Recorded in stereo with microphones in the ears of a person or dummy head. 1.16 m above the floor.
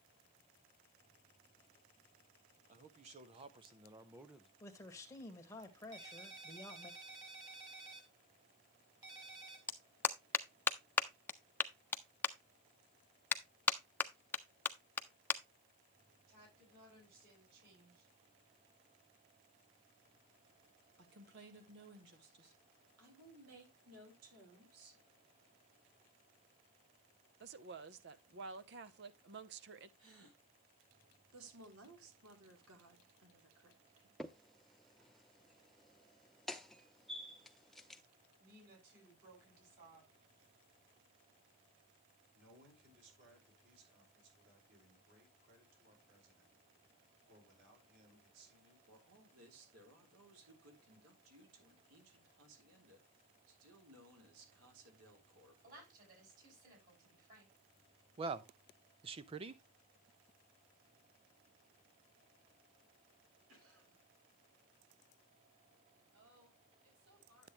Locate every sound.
2.7 s a man speaking: 40° right (ahead or behind), 1.6 m; by 4.5 s 5° left (ahead or behind), 0.7 m
4.6 s a man speaking: 15° left (ahead or behind), 1.7 m
5.9 s a ringtone: 20° right (ahead or behind), 2 m
9.7 s a clap: 10° left (ahead or behind), 0.5 m
16.3 s a woman speaking: 65° right (ahead or behind), 6.5 m
21.0 s a woman speaking: 60° right (ahead or behind), 2.5 m
23.0 s a woman speaking: 85° right, 4.5 m
27.4 s a woman speaking: 55° right (ahead or behind), 0.9 m
30.0 s a gasp: 75° right (ahead or behind), 5.5 m
31.3 s a woman speaking: 85° right, 3.5 m
34.2 s a crack: 5° left (ahead or behind), 0.7 m
38.4 s a woman speaking: 55° right (ahead or behind), 6.5 m
42.3 s a man speaking: 60° right (ahead or behind), 5 m
48.9 s a man speaking: 80° right, 4 m
55.6 s a woman speaking: 50° right (ahead or behind), 8 m
58.2 s a man speaking: 30° right (ahead or behind), 0.7 m
63.5 s a cough: 80° right, 9.5 m
66.1 s a woman speaking: 85° right, 6.5 m